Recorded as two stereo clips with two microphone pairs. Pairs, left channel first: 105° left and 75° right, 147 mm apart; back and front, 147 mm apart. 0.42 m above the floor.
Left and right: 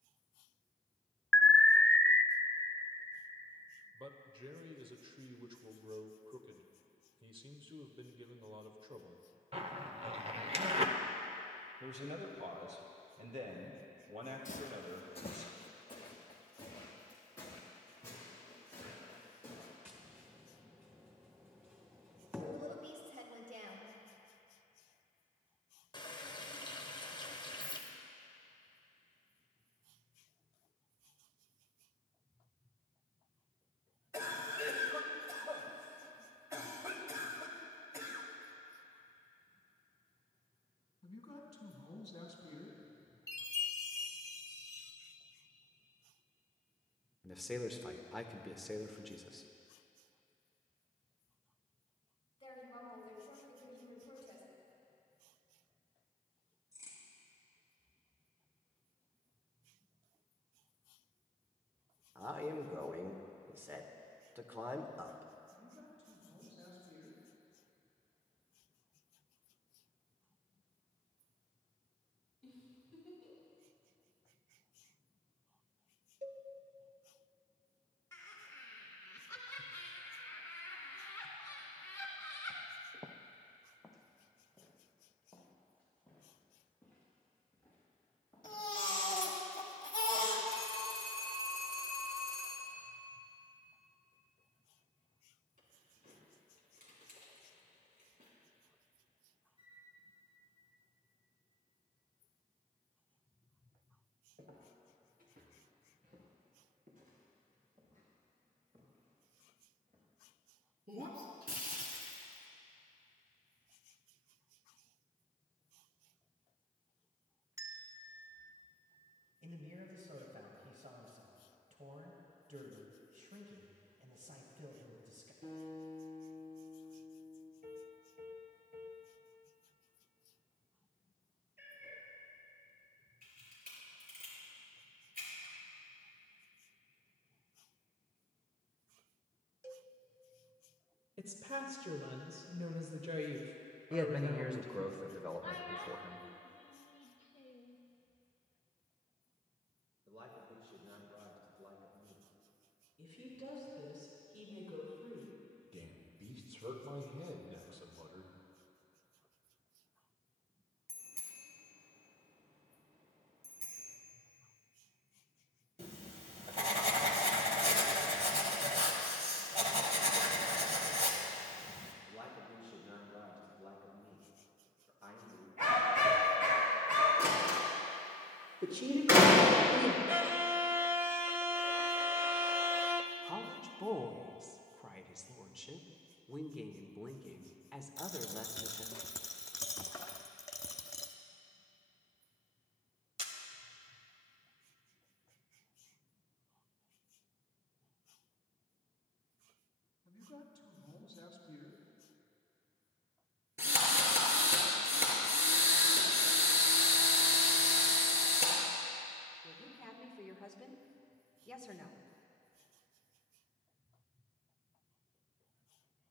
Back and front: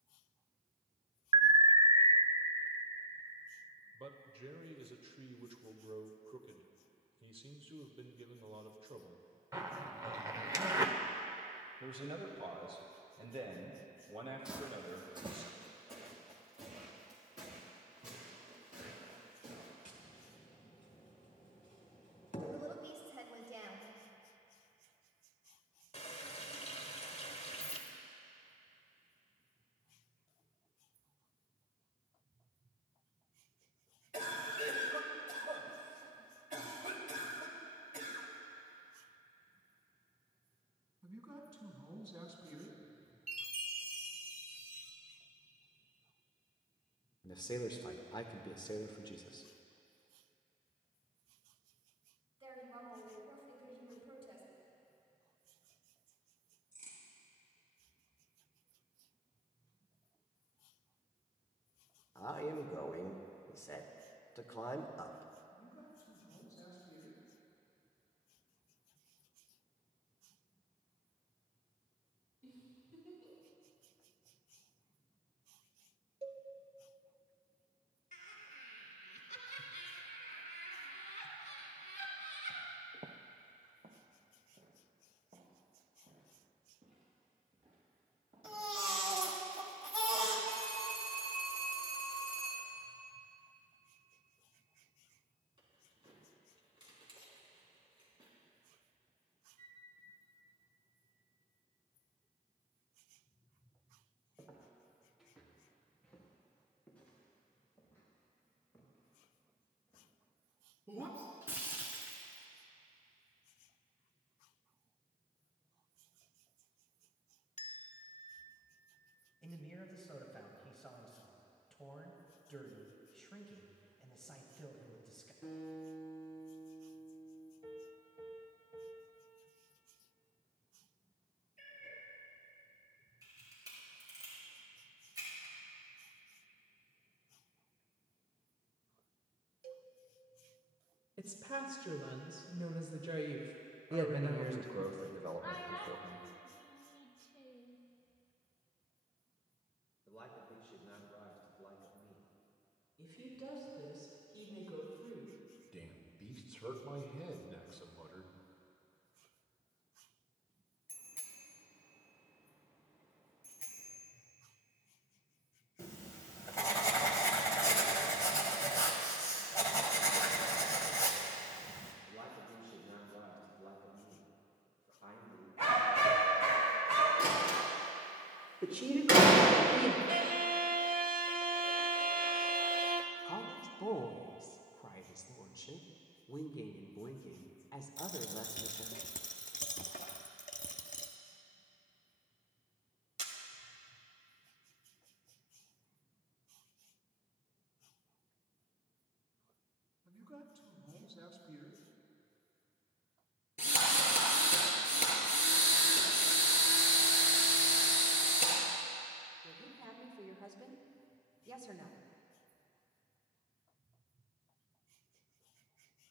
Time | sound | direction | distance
1.3 | an alarm | 25° left | 0.5 m
3.9 | a man speaking | 35° right | 1.1 m
9.5 | a zipper | 60° right | 0.9 m
11.8 | a man speaking | 45° right | 1.7 m
14.4 | footsteps | 85° left | 1.0 m
19.9 | tapping | 155° right | 3 m
22.5 | a woman speaking | 70° right | 1.8 m
25.9 | a running tap | 155° left | 1.2 m
27.6 | a dropped coin | 125° right | 1.4 m
34.1 | a cough | 10° right | 2.5 m
41.0 | a man speaking | 60° left | 3.5 m
43.3 | a chime | 40° left | 1.6 m
47.2 | a man speaking | 170° right | 1.0 m
52.4 | a woman speaking | 50° left | 4.5 m
56.7 | a crack | 10° right | 4 m
62.1 | a man speaking | 140° right | 0.9 m
65.5 | a man speaking | 115° right | 4 m
72.4 | a giggle | 15° left | 5.5 m
76.2 | a cowbell | 50° right | 1.4 m
78.1 | laughter | 175° left | 1.7 m
82.9 | footsteps | 30° right | 0.7 m
88.4 | a baby crying | 50° left | 2.5 m
90.5 | a phone ringing | 130° right | 5.5 m
95.6 | keys jangling | 55° right | 3.5 m
99.6 | a flute | 20° right | 3.5 m
104.4 | footsteps | 80° right | 2.5 m
110.9 | breaking glass | 75° right | 1.9 m
117.6 | a bell | 145° right | 0.6 m
119.4 | a man speaking | 95° right | 2.0 m
125.4 | a guitar | 90° right | 2.5 m
127.6 | a piano | 65° right | 2.5 m
131.6 | a cat meowing | 150° right | 4.5 m
133.2 | a camera shutter | 65° right | 5 m
139.6 | a cowbell | 5° right | 0.9 m
141.2 | a woman speaking | 50° right | 1.1 m
143.9 | a man speaking | 5° left | 1.3 m
145.4 | a child speaking | 110° left | 0.8 m
150.1 | a man speaking | 110° right | 1.5 m
153.0 | a woman speaking | 60° right | 5.5 m
155.7 | a man speaking | 85° right | 1.6 m
160.9 | a bicycle bell | 80° right | 2.5 m
165.8 | writing | 115° right | 1.5 m
172.1 | a man speaking | straight ahead | 2.5 m
175.6 | a dog barking | 45° right | 3.5 m
177.2 | a door slam | 5° right | 4 m
178.6 | a woman speaking | 75° right | 1.3 m
180.1 | a violin | straight ahead | 0.7 m
183.2 | a woman speaking | 165° right | 0.9 m
188.0 | a dropped coin | 165° left | 0.9 m
193.2 | a camera shutter | 35° right | 1.3 m
200.1 | a man speaking | 45° left | 2.5 m
203.6 | a drill | 145° right | 5.5 m
209.4 | a woman speaking | 25° left | 1.3 m